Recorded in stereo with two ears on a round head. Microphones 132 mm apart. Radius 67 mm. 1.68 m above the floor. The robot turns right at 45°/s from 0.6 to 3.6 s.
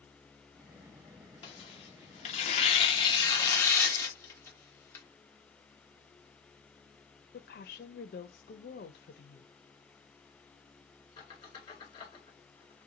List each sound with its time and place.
1.4 s tearing paper: 30° left (ahead or behind), 0.8 m; by 5.0 s 20° left (ahead or behind), 0.8 m
7.3 s a woman speaking: 60° left (ahead or behind), 0.7 m
11.2 s a squeak: 30° left (ahead or behind), 1.5 m